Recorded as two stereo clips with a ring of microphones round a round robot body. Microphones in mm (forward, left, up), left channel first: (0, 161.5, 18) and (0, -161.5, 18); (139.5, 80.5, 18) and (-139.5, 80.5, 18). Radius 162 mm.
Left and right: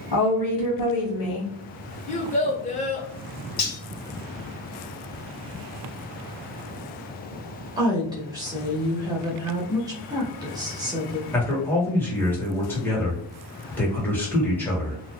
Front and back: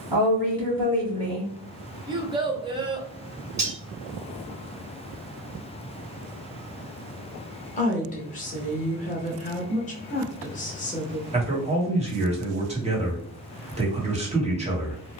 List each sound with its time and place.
0.1 s a woman speaking: 105° left, 1.5 m
2.1 s a child speaking: 130° left, 0.6 m
3.6 s cutlery clinking: 115° left, 1.5 m
7.8 s a woman speaking: 25° right, 0.9 m
11.3 s a man speaking: 165° left, 1.1 m